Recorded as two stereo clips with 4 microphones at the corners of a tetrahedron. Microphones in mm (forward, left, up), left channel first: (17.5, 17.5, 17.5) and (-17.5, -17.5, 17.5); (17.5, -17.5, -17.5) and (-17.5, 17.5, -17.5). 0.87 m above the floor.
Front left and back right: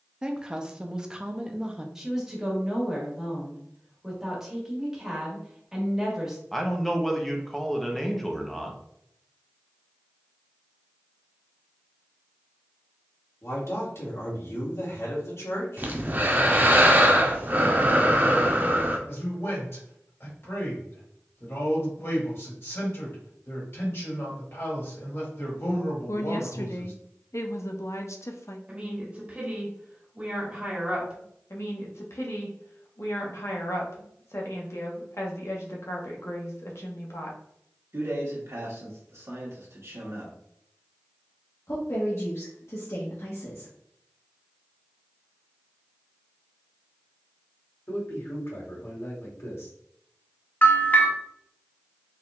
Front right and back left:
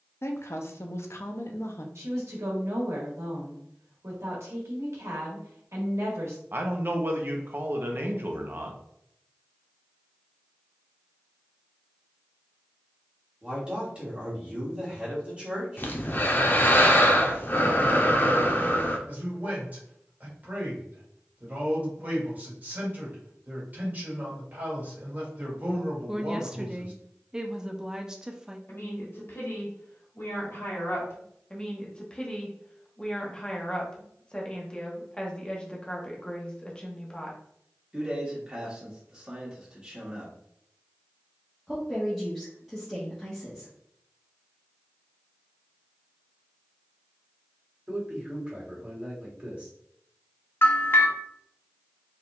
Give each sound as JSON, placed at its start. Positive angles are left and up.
{"t": 0.2, "sound": "a woman speaking", "azimuth_deg": -60, "distance_m": 0.7}
{"t": 1.9, "sound": "a woman speaking", "azimuth_deg": 145, "distance_m": 1.6}
{"t": 6.5, "sound": "a man speaking", "azimuth_deg": 130, "distance_m": 0.8}
{"t": 13.4, "sound": "a man speaking", "azimuth_deg": 65, "distance_m": 2.0}
{"t": 15.8, "sound": "breathing", "azimuth_deg": -90, "distance_m": 0.6}
{"t": 19.1, "sound": "a man speaking", "azimuth_deg": 80, "distance_m": 2.5}
{"t": 26.1, "sound": "a woman speaking", "azimuth_deg": 60, "distance_m": 0.6}
{"t": 28.7, "sound": "a woman speaking", "azimuth_deg": -70, "distance_m": 2.0}
{"t": 31.5, "sound": "a woman speaking", "azimuth_deg": 25, "distance_m": 1.1}
{"t": 37.9, "sound": "a man speaking", "azimuth_deg": -150, "distance_m": 1.6}
{"t": 41.7, "sound": "a woman speaking", "azimuth_deg": 40, "distance_m": 1.3}
{"t": 47.9, "sound": "a man speaking", "azimuth_deg": 70, "distance_m": 2.0}
{"t": 50.6, "sound": "a bell", "azimuth_deg": -10, "distance_m": 0.8}